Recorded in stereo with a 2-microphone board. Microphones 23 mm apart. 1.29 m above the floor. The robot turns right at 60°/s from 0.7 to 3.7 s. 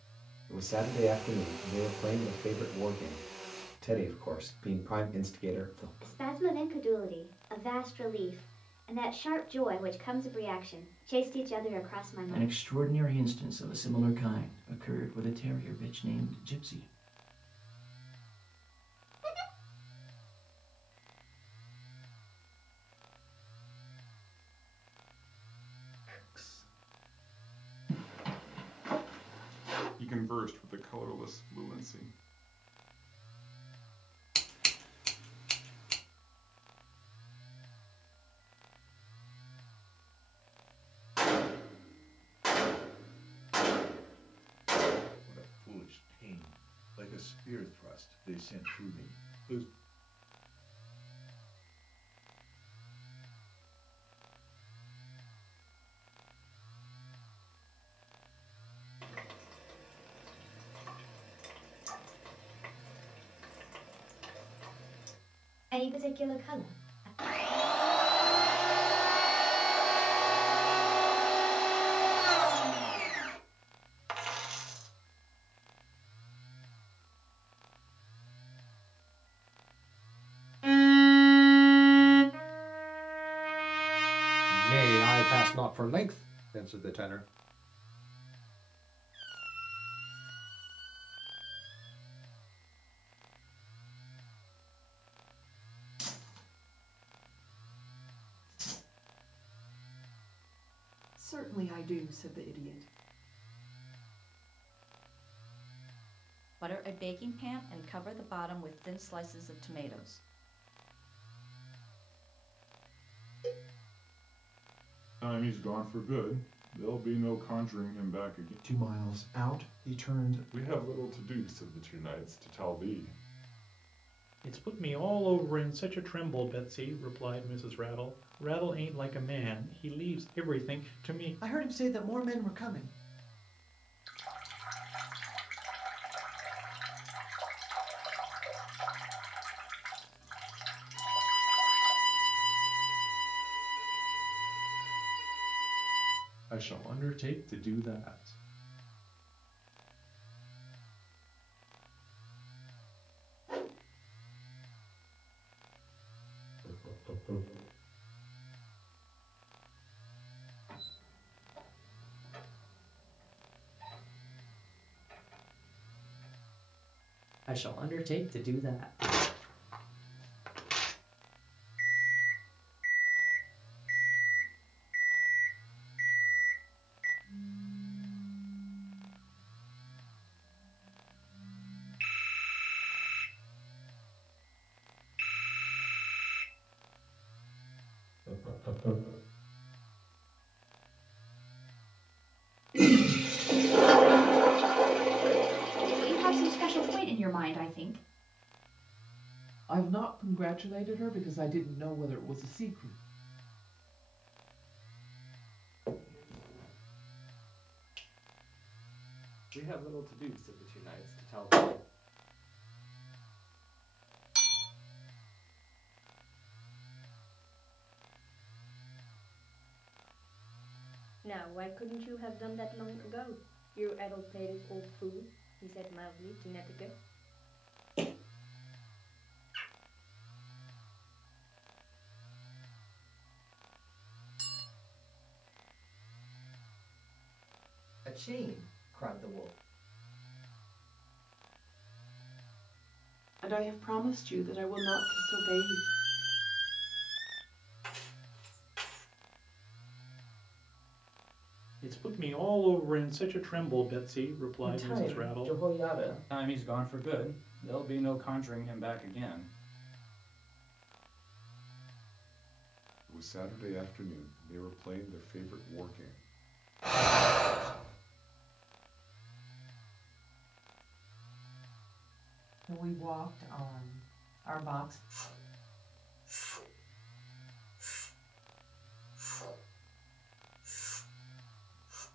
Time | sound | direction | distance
0.5 | a man speaking | 150° left | 0.8 m
6.0 | a woman speaking | 55° left (ahead or behind) | 0.9 m
12.3 | a man speaking | 70° right (ahead or behind) | 1.6 m
19.2 | a giggle | 15° right (ahead or behind) | 1.2 m
26.1 | whispering | 15° left (ahead or behind) | 0.9 m
27.9 | a zipper | 20° right (ahead or behind) | 1.9 m
30.0 | a man speaking | 25° right (ahead or behind) | 0.6 m
34.4 | scissors | 20° left (ahead or behind) | 0.6 m
41.2 | a gunshot | 10° left (ahead or behind) | 1.1 m
45.3 | a man speaking | 50° left (ahead or behind) | 1.0 m
48.6 | a bird | 5° left (ahead or behind) | 1.2 m
59.0 | a running tap | 50° right (ahead or behind) | 0.9 m
65.7 | a woman speaking | 70° right (ahead or behind) | 1.6 m
67.2 | a blender | 55° left (ahead or behind) | 1.2 m
74.1 | a dropped coin | 20° right (ahead or behind) | 0.6 m
80.6 | a violin | 45° right (ahead or behind) | 0.7 m
82.3 | a trumpet | centre (ahead or behind) | 0.8 m
84.5 | a man speaking | 60° right (ahead or behind) | 0.5 m
89.1 | a squeak | 40° right (ahead or behind) | 1.7 m
96.0 | crumpling | 20° right (ahead or behind) | 2.0 m
101.2 | a woman speaking | 70° right (ahead or behind) | 1.2 m
106.6 | a woman speaking | 5° left (ahead or behind) | 0.5 m
113.4 | a cowbell | 25° right (ahead or behind) | 1.5 m
115.2 | a man speaking | 30° right (ahead or behind) | 1.6 m
118.6 | a man speaking | 30° right (ahead or behind) | 1.4 m
120.5 | a man speaking | 10° right (ahead or behind) | 1.1 m
124.4 | a man speaking | 40° left (ahead or behind) | 0.6 m
131.4 | a man speaking | centre (ahead or behind) | 0.8 m
134.1 | a running tap | 5° right (ahead or behind) | 0.7 m
140.9 | a violin | 70° left (ahead or behind) | 0.6 m
146.5 | a man speaking | 35° left (ahead or behind) | 0.8 m
153.5 | a whoosh | 20° left (ahead or behind) | 1.1 m
156.6 | laughter | 30° left (ahead or behind) | 0.6 m
160.7 | a squeak | 45° right (ahead or behind) | 1.7 m
167.5 | a man speaking | 20° left (ahead or behind) | 0.6 m
169.0 | tearing paper | 30° left (ahead or behind) | 0.5 m
171.8 | an alarm clock | 50° right (ahead or behind) | 1.4 m
177.2 | a pop | 35° left (ahead or behind) | 1.3 m
182.0 | a phone ringing | 55° right (ahead or behind) | 1.1 m
188.3 | laughter | 15° left (ahead or behind) | 1.0 m
192.7 | a toilet flushing | 40° right (ahead or behind) | 0.9 m
196.0 | a woman speaking | 35° right (ahead or behind) | 1.5 m
199.7 | a woman speaking | 30° right (ahead or behind) | 1.6 m
205.9 | a finger snap | 55° right (ahead or behind) | 1.1 m
209.5 | a man speaking | 55° left (ahead or behind) | 0.8 m
211.5 | a thud | 50° right (ahead or behind) | 1.3 m
214.3 | a bell | 35° right (ahead or behind) | 1.3 m
221.2 | a woman speaking | 85° left | 0.6 m
228.0 | footsteps | 20° right (ahead or behind) | 1.3 m
229.5 | a bird | centre (ahead or behind) | 0.6 m
234.4 | a bell | 65° right (ahead or behind) | 0.9 m
238.1 | a man speaking | 45° right (ahead or behind) | 1.4 m
243.4 | a woman speaking | 55° left (ahead or behind) | 0.8 m
244.8 | a squeak | centre (ahead or behind) | 1.0 m
247.8 | keys jangling | 15° left (ahead or behind) | 0.9 m
251.8 | a man speaking | 5° right (ahead or behind) | 0.9 m
254.6 | a woman speaking | 55° left (ahead or behind) | 1.0 m
256.3 | a man speaking | 15° right (ahead or behind) | 1.1 m
263.1 | a man speaking | 10° right (ahead or behind) | 0.5 m
266.8 | breathing | 20° left (ahead or behind) | 0.6 m
272.7 | a woman speaking | 5° left (ahead or behind) | 1.2 m
275.1 | a whoosh | 35° left (ahead or behind) | 1.0 m